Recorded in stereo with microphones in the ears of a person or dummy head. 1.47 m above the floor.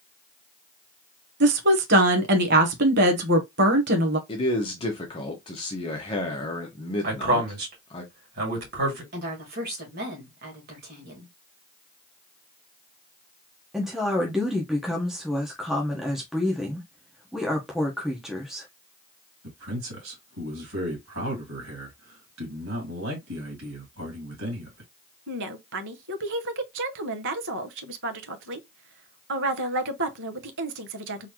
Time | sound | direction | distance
1.4 | a woman speaking | 50° right (ahead or behind) | 1.2 m
4.3 | a man speaking | 25° left (ahead or behind) | 1.3 m
7.0 | a man speaking | 50° right (ahead or behind) | 2.5 m
9.1 | a woman speaking | 50° right (ahead or behind) | 2 m
13.7 | a woman speaking | centre (ahead or behind) | 1.2 m
19.4 | a man speaking | 65° right (ahead or behind) | 2 m
25.3 | a woman speaking | 65° right (ahead or behind) | 0.7 m